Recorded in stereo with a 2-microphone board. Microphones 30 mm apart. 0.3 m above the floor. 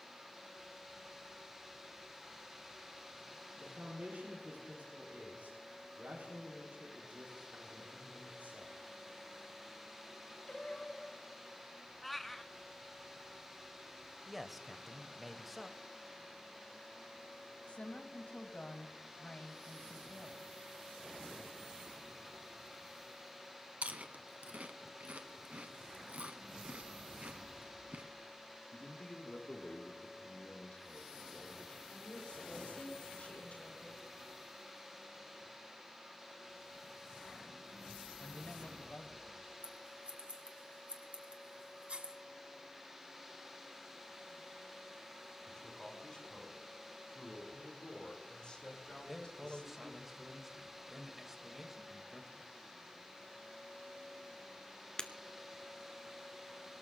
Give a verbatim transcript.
The foundation of this principle is rational nature exists as an end in itself. Yes, Captain, maybe so. Simmer until done, drain and conceal. Then followed silence for an instant, then the exclamation in front of him.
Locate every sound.
3.6 s a man speaking: 55° right (ahead or behind), 6 m
10.5 s singing: 35° left (ahead or behind), 1.4 m
12.0 s a cat meowing: centre (ahead or behind), 0.6 m
14.2 s a man speaking: centre (ahead or behind), 1.0 m
17.7 s a woman speaking: 50° left (ahead or behind), 1.7 m
23.8 s chewing: 60° right (ahead or behind), 1.3 m
28.7 s a man speaking: 40° left (ahead or behind), 4 m
31.9 s a woman speaking: 60° left (ahead or behind), 6 m
38.2 s a man speaking: 50° left (ahead or behind), 1.7 m
39.6 s scissors: 45° right (ahead or behind), 1.8 m
45.5 s a man speaking: 35° left (ahead or behind), 3.5 m
49.1 s a man speaking: 10° right (ahead or behind), 1.3 m
55.0 s breaking glass: 25° left (ahead or behind), 1.1 m